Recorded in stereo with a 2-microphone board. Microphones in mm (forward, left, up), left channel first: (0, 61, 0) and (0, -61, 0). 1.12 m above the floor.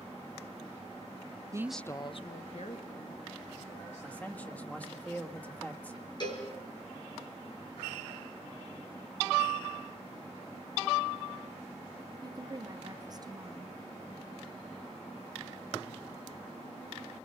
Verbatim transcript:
These stalls were very licentious. Watch the field, its effects.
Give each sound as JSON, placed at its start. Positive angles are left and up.
{"t": 1.5, "sound": "a woman speaking", "side_deg": -30, "distance_m": 0.6}
{"t": 4.0, "sound": "a man speaking", "side_deg": 10, "distance_m": 1.7}
{"t": 6.2, "sound": "a cowbell", "side_deg": 40, "distance_m": 6.5}
{"t": 12.2, "sound": "a woman speaking", "side_deg": -35, "distance_m": 0.7}